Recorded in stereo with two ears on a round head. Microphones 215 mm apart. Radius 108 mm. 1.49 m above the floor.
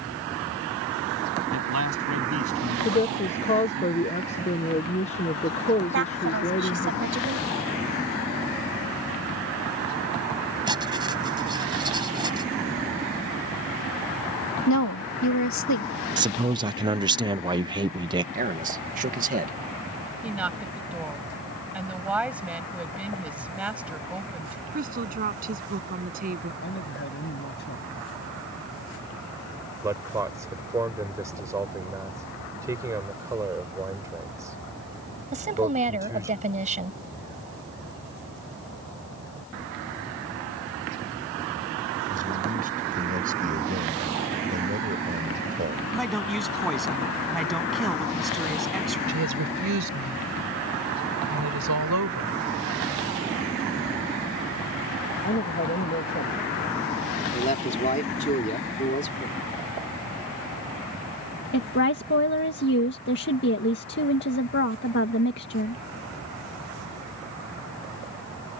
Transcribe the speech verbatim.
The death was caused by the accidental ignition of the coals as she was lighting her. No, you were asleep. I suppose I can understand why you hate me, Dick. Aramis shook his head. He knocked at the door, and the wise man who had been his master opened. Crystal dropped his book on the table. I never had any more trouble. Blood clots had formed in this dissolving mass, taking on the color of wine dregs. A simple Both matter contusion. of definition. As we reached the Nevsky again, my mother and Paul. And I don't use poison, and I don't kill with mysterious X-ray. She has refused me, and it is all over. I never had any more trouble. He left his wife, Julia, who was pregnant. If rice boiler is used, there should be at least two inches of broth above the mixture.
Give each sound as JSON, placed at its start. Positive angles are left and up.
{"t": 1.5, "sound": "a man speaking", "side_deg": -70}
{"t": 2.9, "sound": "a woman speaking", "side_deg": 30}
{"t": 5.9, "sound": "a woman speaking", "side_deg": -55}
{"t": 10.7, "sound": "writing", "side_deg": -20}
{"t": 14.7, "sound": "a woman speaking", "side_deg": 85}
{"t": 16.2, "sound": "a man speaking", "side_deg": -20}
{"t": 18.3, "sound": "a man speaking", "side_deg": -35}
{"t": 20.2, "sound": "a woman speaking", "side_deg": -5}
{"t": 24.7, "sound": "a woman speaking", "side_deg": -40}
{"t": 26.6, "sound": "a man speaking", "side_deg": 50}
{"t": 29.8, "sound": "a man speaking", "side_deg": -15}
{"t": 35.3, "sound": "a woman speaking", "side_deg": -30}
{"t": 42.1, "sound": "a man speaking", "side_deg": -35}
{"t": 45.9, "sound": "a man speaking", "side_deg": 0}
{"t": 49.1, "sound": "a woman speaking", "side_deg": -90}
{"t": 55.2, "sound": "a man speaking", "side_deg": 40}
{"t": 57.3, "sound": "a man speaking", "side_deg": 30}
{"t": 61.5, "sound": "a woman speaking", "side_deg": 50}